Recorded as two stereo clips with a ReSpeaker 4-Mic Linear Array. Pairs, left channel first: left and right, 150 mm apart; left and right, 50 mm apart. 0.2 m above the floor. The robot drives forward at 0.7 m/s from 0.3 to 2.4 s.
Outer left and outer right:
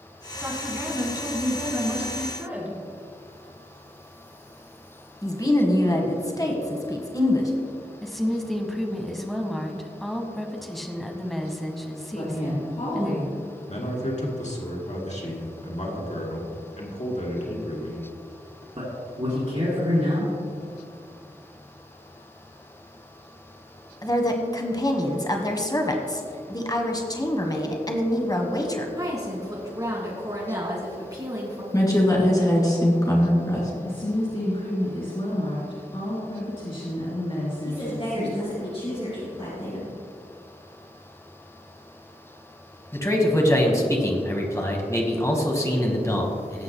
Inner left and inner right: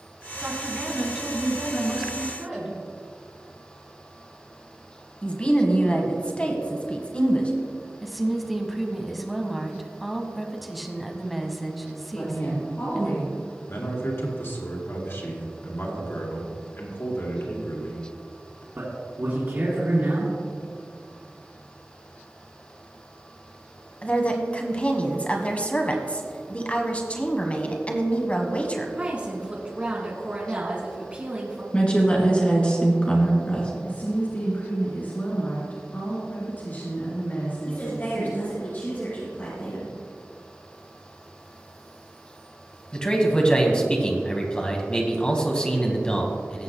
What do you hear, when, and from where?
0.4 s a woman speaking: 15° right (ahead or behind), 1.6 m; by 2.8 s 10° right (ahead or behind), 2.5 m
5.2 s a woman speaking: 25° left (ahead or behind), 1.4 m
8.0 s a woman speaking: centre (ahead or behind), 1.1 m
12.2 s a woman speaking: 55° left (ahead or behind), 4 m
13.7 s a man speaking: 50° left (ahead or behind), 2.5 m
18.8 s a man speaking: 45° right (ahead or behind), 2.5 m
24.0 s a woman speaking: 25° left (ahead or behind), 1.2 m
29.0 s a woman speaking: 25° right (ahead or behind), 1.9 m
31.7 s a woman speaking: 25° left (ahead or behind), 2.5 m
33.8 s a woman speaking: 40° left (ahead or behind), 3 m
37.6 s a woman speaking: 40° left (ahead or behind), 3.5 m
42.9 s a man speaking: 20° left (ahead or behind), 1.4 m